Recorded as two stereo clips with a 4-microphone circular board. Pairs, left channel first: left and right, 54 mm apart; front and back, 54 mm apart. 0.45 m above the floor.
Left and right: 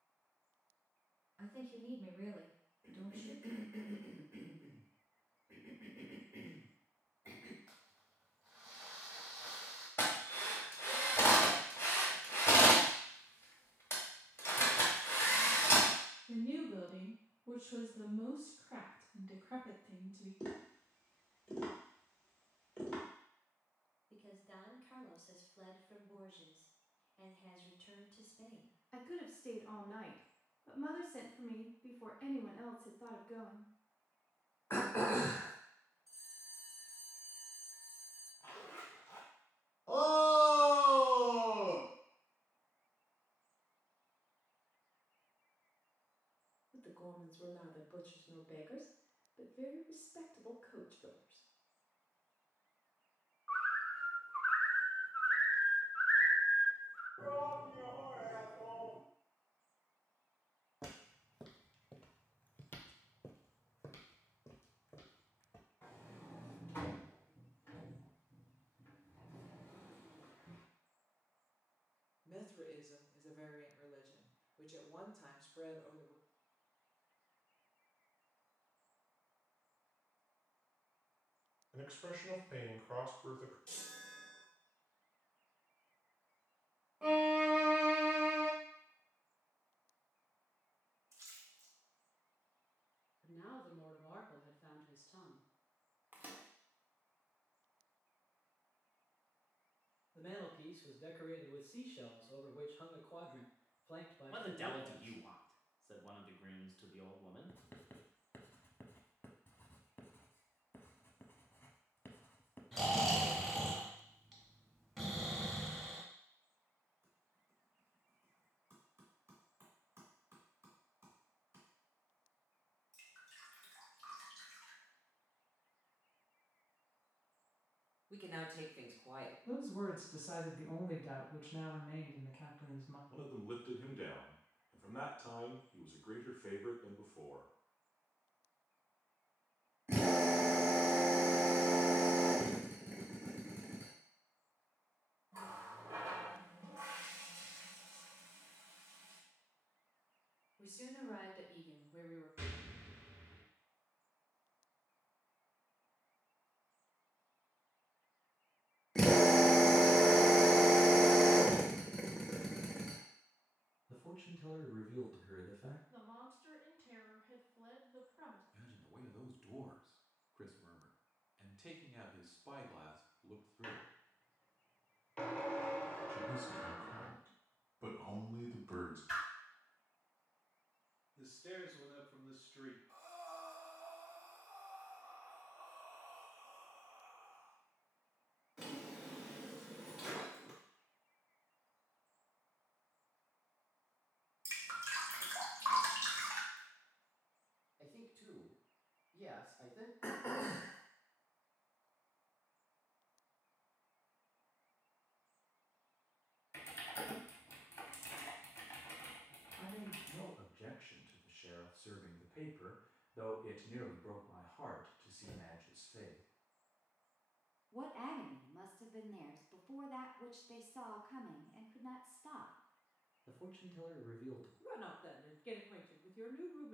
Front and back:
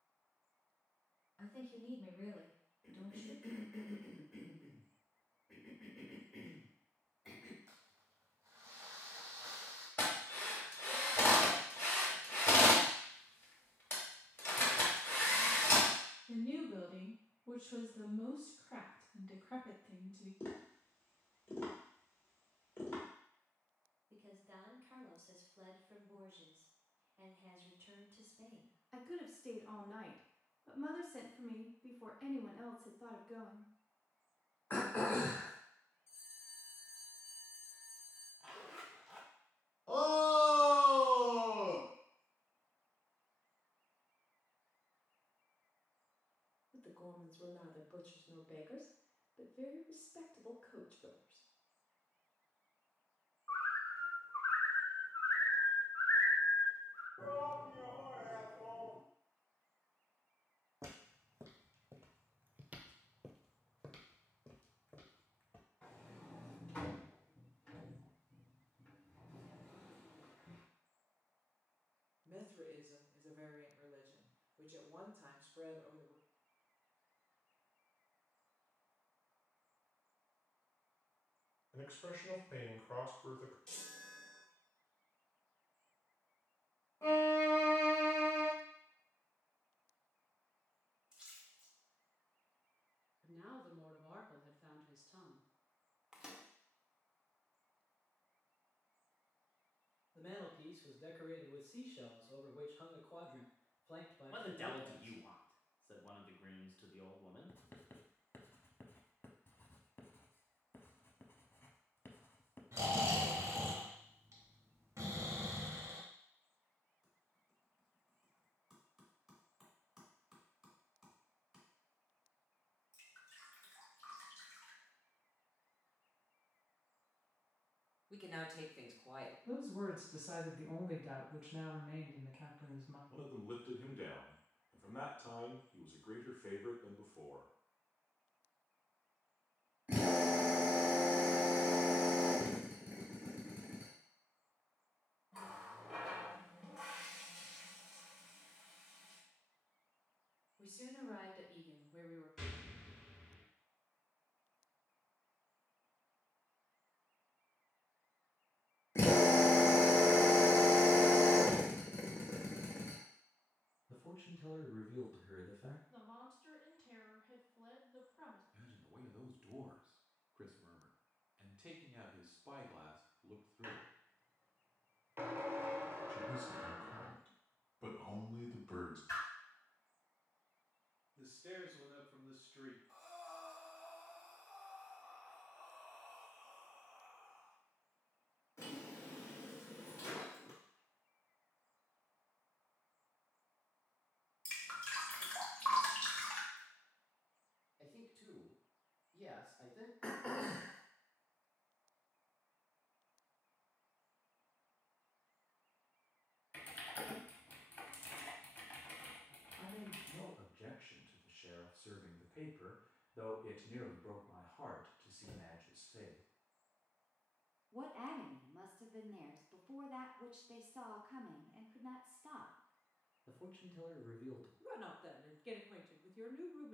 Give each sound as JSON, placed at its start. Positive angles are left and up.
{"t": 1.4, "sound": "a woman speaking", "azimuth_deg": -50, "distance_m": 1.6}
{"t": 2.8, "sound": "a cough", "azimuth_deg": -95, "distance_m": 1.5}
{"t": 7.7, "sound": "crumpling", "azimuth_deg": -160, "distance_m": 1.4}
{"t": 10.0, "sound": "a drill", "azimuth_deg": 45, "distance_m": 1.2}
{"t": 16.3, "sound": "a woman speaking", "azimuth_deg": -55, "distance_m": 1.1}
{"t": 20.4, "sound": "tapping", "azimuth_deg": 30, "distance_m": 1.2}
{"t": 24.1, "sound": "a woman speaking", "azimuth_deg": 170, "distance_m": 1.0}
{"t": 28.9, "sound": "a woman speaking", "azimuth_deg": 95, "distance_m": 1.0}
{"t": 34.7, "sound": "throat clearing", "azimuth_deg": 50, "distance_m": 1.4}
{"t": 36.1, "sound": "a bell", "azimuth_deg": 10, "distance_m": 2.0}
{"t": 38.4, "sound": "a zipper", "azimuth_deg": 90, "distance_m": 1.1}
{"t": 39.9, "sound": "a shout", "azimuth_deg": 60, "distance_m": 1.7}
{"t": 46.7, "sound": "a woman speaking", "azimuth_deg": 45, "distance_m": 1.0}
{"t": 53.5, "sound": "a bird", "azimuth_deg": 10, "distance_m": 0.5}
{"t": 57.2, "sound": "a shout", "azimuth_deg": -40, "distance_m": 0.8}
{"t": 60.8, "sound": "footsteps", "azimuth_deg": -175, "distance_m": 1.2}
{"t": 65.8, "sound": "a sliding door", "azimuth_deg": 55, "distance_m": 1.9}
{"t": 72.2, "sound": "a woman speaking", "azimuth_deg": 175, "distance_m": 0.9}
{"t": 81.7, "sound": "a man speaking", "azimuth_deg": -20, "distance_m": 1.4}
{"t": 83.7, "sound": "a chime", "azimuth_deg": 50, "distance_m": 1.4}
{"t": 87.0, "sound": "a violin", "azimuth_deg": -15, "distance_m": 0.7}
{"t": 91.1, "sound": "a splash", "azimuth_deg": -105, "distance_m": 0.9}
{"t": 93.2, "sound": "a woman speaking", "azimuth_deg": 85, "distance_m": 1.0}
{"t": 96.1, "sound": "a microwave", "azimuth_deg": -110, "distance_m": 0.7}
{"t": 100.1, "sound": "a man speaking", "azimuth_deg": 35, "distance_m": 1.9}
{"t": 104.3, "sound": "a man speaking", "azimuth_deg": 15, "distance_m": 0.9}
{"t": 107.5, "sound": "writing", "azimuth_deg": 45, "distance_m": 0.5}
{"t": 112.7, "sound": "snoring", "azimuth_deg": 180, "distance_m": 1.1}
{"t": 117.0, "sound": "typing on a keyboard", "azimuth_deg": -100, "distance_m": 2.0}
{"t": 122.9, "sound": "dripping", "azimuth_deg": 5, "distance_m": 2.0}
{"t": 128.1, "sound": "a man speaking", "azimuth_deg": -105, "distance_m": 0.9}
{"t": 129.4, "sound": "a woman speaking", "azimuth_deg": 120, "distance_m": 1.3}
{"t": 133.1, "sound": "a man speaking", "azimuth_deg": 40, "distance_m": 1.1}
{"t": 139.9, "sound": "a drill", "azimuth_deg": -120, "distance_m": 1.5}
{"t": 145.3, "sound": "a running tap", "azimuth_deg": -100, "distance_m": 1.0}
{"t": 150.6, "sound": "a woman speaking", "azimuth_deg": 55, "distance_m": 1.2}
{"t": 152.4, "sound": "an explosion", "azimuth_deg": -85, "distance_m": 1.9}
{"t": 158.9, "sound": "a drill", "azimuth_deg": 10, "distance_m": 0.9}
{"t": 163.9, "sound": "a man speaking", "azimuth_deg": 5, "distance_m": 2.0}
{"t": 165.9, "sound": "a woman speaking", "azimuth_deg": -75, "distance_m": 1.7}
{"t": 168.5, "sound": "a man speaking", "azimuth_deg": -160, "distance_m": 0.7}
{"t": 173.6, "sound": "a squeak", "azimuth_deg": 155, "distance_m": 0.6}
{"t": 176.1, "sound": "a man speaking", "azimuth_deg": -65, "distance_m": 1.5}
{"t": 179.1, "sound": "a whoosh", "azimuth_deg": 0, "distance_m": 1.8}
{"t": 181.2, "sound": "a man speaking", "azimuth_deg": 170, "distance_m": 1.5}
{"t": 182.9, "sound": "breathing", "azimuth_deg": -95, "distance_m": 1.8}
{"t": 188.6, "sound": "a drawer", "azimuth_deg": -5, "distance_m": 1.6}
{"t": 194.4, "sound": "dripping", "azimuth_deg": -70, "distance_m": 0.9}
{"t": 197.8, "sound": "a man speaking", "azimuth_deg": -85, "distance_m": 1.2}
{"t": 200.0, "sound": "throat clearing", "azimuth_deg": 65, "distance_m": 0.7}
{"t": 206.5, "sound": "typing on a keyboard", "azimuth_deg": 55, "distance_m": 0.8}
{"t": 209.6, "sound": "a man speaking", "azimuth_deg": 30, "distance_m": 1.0}
{"t": 215.2, "sound": "a cupboard door", "azimuth_deg": -25, "distance_m": 1.6}
{"t": 217.7, "sound": "a woman speaking", "azimuth_deg": 165, "distance_m": 0.7}
{"t": 223.3, "sound": "a man speaking", "azimuth_deg": 35, "distance_m": 0.8}
{"t": 224.6, "sound": "a woman speaking", "azimuth_deg": 90, "distance_m": 0.7}